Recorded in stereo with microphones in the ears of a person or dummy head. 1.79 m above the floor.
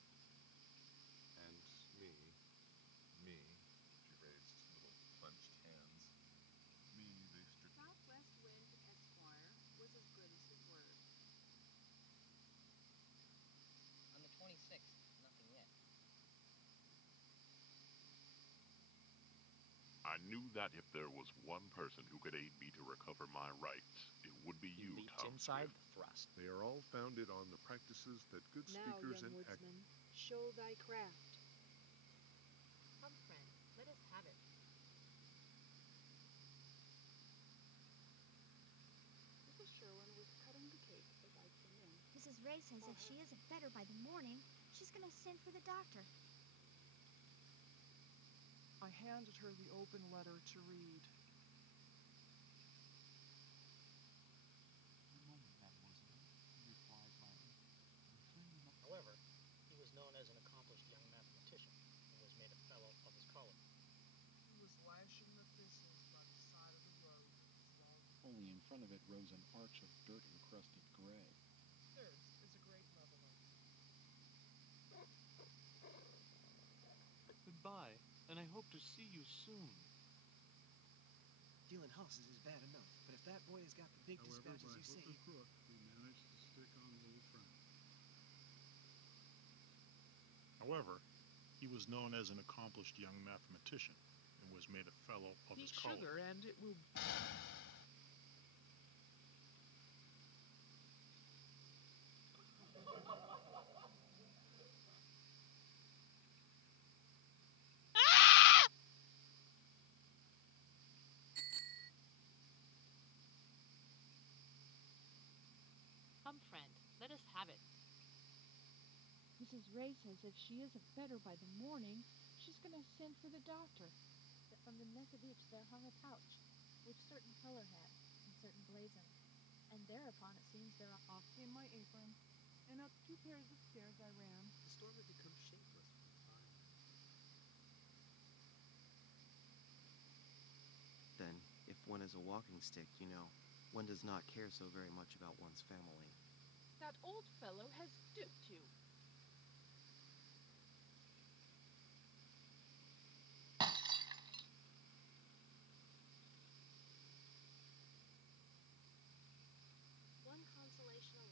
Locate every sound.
1.4 s a man speaking: 65° right (ahead or behind)
7.8 s a woman speaking: 75° left (ahead or behind)
14.1 s a man speaking: 40° left (ahead or behind)
20.0 s a man speaking: 10° left (ahead or behind)
24.8 s a man speaking: 75° right (ahead or behind)
26.4 s a man speaking: 70° right (ahead or behind)
28.7 s a woman speaking: 45° right (ahead or behind)
33.0 s a woman speaking: 55° right (ahead or behind)
39.5 s a woman speaking: 15° right (ahead or behind)
42.1 s a woman speaking: 55° right (ahead or behind)
48.8 s a woman speaking: 70° right (ahead or behind)
55.1 s a woman speaking: 25° right (ahead or behind)
58.8 s a man speaking: 25° right (ahead or behind)
64.5 s a woman speaking: 85° left
68.2 s a man speaking: 40° right (ahead or behind)
72.0 s a woman speaking: 55° right (ahead or behind)
74.9 s a cat meowing: 55° left (ahead or behind)
77.5 s a man speaking: 5° right (ahead or behind)
81.7 s a man speaking: 80° right
84.2 s a man speaking: 60° right (ahead or behind)
90.6 s a man speaking: 80° right
95.6 s a woman speaking: 65° left (ahead or behind)
97.0 s an explosion: 60° left (ahead or behind)
102.3 s laughter: 25° right (ahead or behind)
108.0 s a scream: 55° left (ahead or behind)
111.3 s a bicycle bell: 50° right (ahead or behind)
116.2 s a woman speaking: centre (ahead or behind)
119.4 s a woman speaking: 30° right (ahead or behind)
124.5 s a woman speaking: 20° left (ahead or behind)
131.1 s a woman speaking: 15° right (ahead or behind)
134.6 s a man speaking: 75° left (ahead or behind)
141.2 s a man speaking: 60° left (ahead or behind)
146.8 s a woman speaking: 5° left (ahead or behind)
153.6 s breaking glass: 25° right (ahead or behind)
160.2 s a woman speaking: 85° left